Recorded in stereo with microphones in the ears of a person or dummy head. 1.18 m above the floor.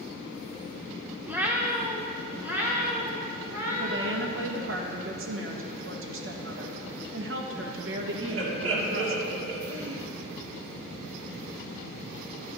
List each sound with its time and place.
1.3 s a cat meowing: 10° right (ahead or behind), 1.2 m; by 4.3 s 15° right (ahead or behind), 3 m
3.8 s a woman speaking: 75° right (ahead or behind), 1.5 m
8.3 s laughter: 80° right, 2 m